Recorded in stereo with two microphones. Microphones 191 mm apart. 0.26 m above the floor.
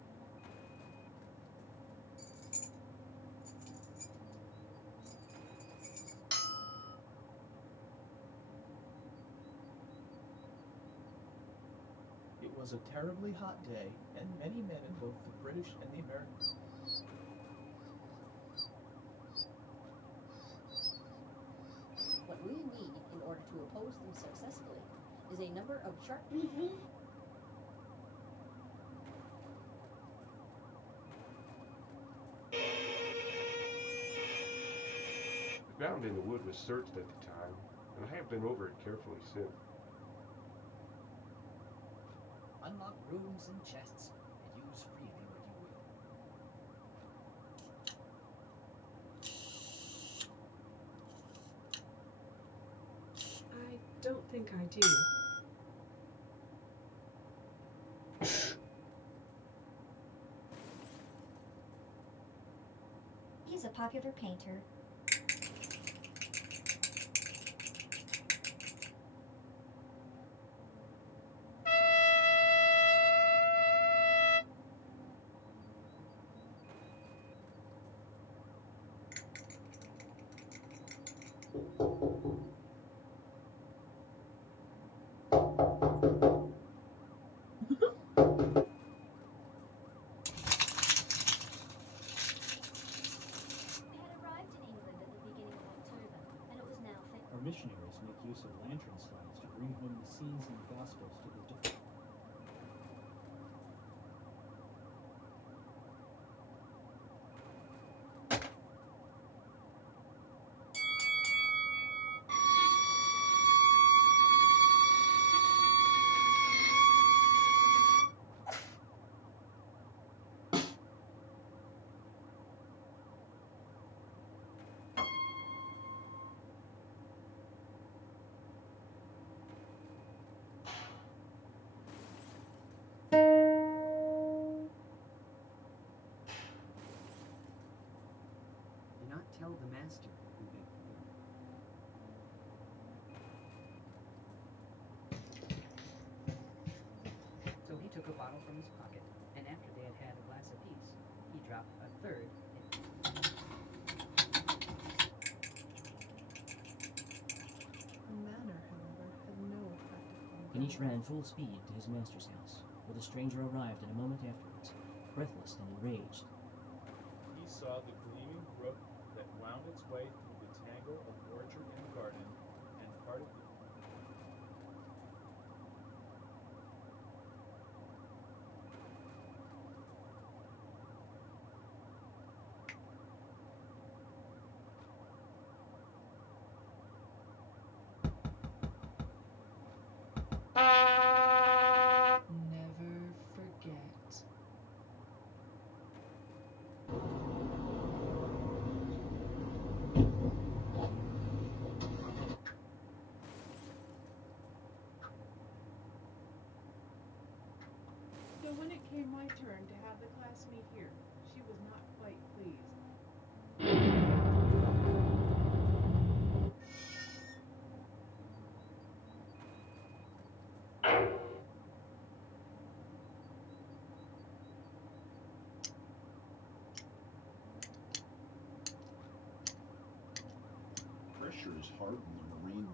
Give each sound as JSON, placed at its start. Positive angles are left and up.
{"t": 2.2, "sound": "keys jangling", "side_deg": -60, "distance_m": 1.7}
{"t": 6.3, "sound": "a bell", "side_deg": -65, "distance_m": 0.9}
{"t": 12.4, "sound": "a woman speaking", "side_deg": -15, "distance_m": 0.9}
{"t": 16.4, "sound": "dishes clattering", "side_deg": -5, "distance_m": 2.0}
{"t": 22.3, "sound": "a woman speaking", "side_deg": -20, "distance_m": 1.1}
{"t": 26.3, "sound": "a child speaking", "side_deg": 35, "distance_m": 1.3}
{"t": 32.5, "sound": "a violin", "side_deg": -40, "distance_m": 1.3}
{"t": 35.7, "sound": "a man speaking", "side_deg": 5, "distance_m": 1.4}
{"t": 42.6, "sound": "a man speaking", "side_deg": -15, "distance_m": 1.0}
{"t": 47.6, "sound": "a camera shutter", "side_deg": -25, "distance_m": 0.8}
{"t": 53.5, "sound": "a woman speaking", "side_deg": -50, "distance_m": 1.9}
{"t": 54.8, "sound": "a bell", "side_deg": -70, "distance_m": 0.6}
{"t": 58.2, "sound": "breathing", "side_deg": 15, "distance_m": 1.4}
{"t": 63.5, "sound": "a woman speaking", "side_deg": 35, "distance_m": 1.5}
{"t": 65.1, "sound": "a bell", "side_deg": -15, "distance_m": 0.8}
{"t": 71.7, "sound": "a trumpet", "side_deg": 45, "distance_m": 0.7}
{"t": 79.1, "sound": "a bell", "side_deg": -65, "distance_m": 0.8}
{"t": 81.5, "sound": "knocking", "side_deg": 20, "distance_m": 0.8}
{"t": 87.6, "sound": "a giggle", "side_deg": -90, "distance_m": 0.8}
{"t": 90.2, "sound": "crumpling", "side_deg": 10, "distance_m": 2.5}
{"t": 93.9, "sound": "a woman speaking", "side_deg": 10, "distance_m": 1.6}
{"t": 97.3, "sound": "a man speaking", "side_deg": -25, "distance_m": 1.5}
{"t": 101.6, "sound": "tearing paper", "side_deg": 50, "distance_m": 0.8}
{"t": 108.3, "sound": "a gunshot", "side_deg": -10, "distance_m": 1.3}
{"t": 110.7, "sound": "a bell", "side_deg": 30, "distance_m": 1.1}
{"t": 112.3, "sound": "a violin", "side_deg": -75, "distance_m": 0.8}
{"t": 118.3, "sound": "a crack", "side_deg": 15, "distance_m": 0.7}
{"t": 120.5, "sound": "a snare drum", "side_deg": -25, "distance_m": 0.9}
{"t": 125.0, "sound": "a piano", "side_deg": -55, "distance_m": 1.2}
{"t": 130.6, "sound": "a gunshot", "side_deg": 30, "distance_m": 1.4}
{"t": 133.1, "sound": "a guitar", "side_deg": 5, "distance_m": 1.4}
{"t": 136.3, "sound": "a gunshot", "side_deg": 45, "distance_m": 1.7}
{"t": 139.0, "sound": "a man speaking", "side_deg": 0, "distance_m": 2.5}
{"t": 145.1, "sound": "running footsteps", "side_deg": 30, "distance_m": 0.6}
{"t": 147.7, "sound": "a man speaking", "side_deg": 10, "distance_m": 1.2}
{"t": 152.7, "sound": "typing on a keyboard", "side_deg": -10, "distance_m": 2.0}
{"t": 155.2, "sound": "a bell", "side_deg": 35, "distance_m": 1.4}
{"t": 158.1, "sound": "a woman speaking", "side_deg": -20, "distance_m": 1.1}
{"t": 160.5, "sound": "a man speaking", "side_deg": 20, "distance_m": 1.3}
{"t": 167.3, "sound": "a man speaking", "side_deg": 15, "distance_m": 1.1}
{"t": 182.7, "sound": "a finger snap", "side_deg": 0, "distance_m": 2.5}
{"t": 188.0, "sound": "tapping", "side_deg": 10, "distance_m": 1.1}
{"t": 190.6, "sound": "a trumpet", "side_deg": 30, "distance_m": 0.6}
{"t": 192.3, "sound": "a woman speaking", "side_deg": -20, "distance_m": 1.3}
{"t": 196.9, "sound": "a door slam", "side_deg": 30, "distance_m": 2.0}
{"t": 202.4, "sound": "a whoosh", "side_deg": 25, "distance_m": 0.9}
{"t": 208.4, "sound": "a woman speaking", "side_deg": 40, "distance_m": 2.0}
{"t": 213.6, "sound": "an explosion", "side_deg": -35, "distance_m": 1.1}
{"t": 216.6, "sound": "a squeak", "side_deg": -10, "distance_m": 1.7}
{"t": 220.8, "sound": "a clunk", "side_deg": 35, "distance_m": 0.8}
{"t": 225.6, "sound": "scissors", "side_deg": 0, "distance_m": 0.8}
{"t": 231.2, "sound": "a man speaking", "side_deg": -40, "distance_m": 1.4}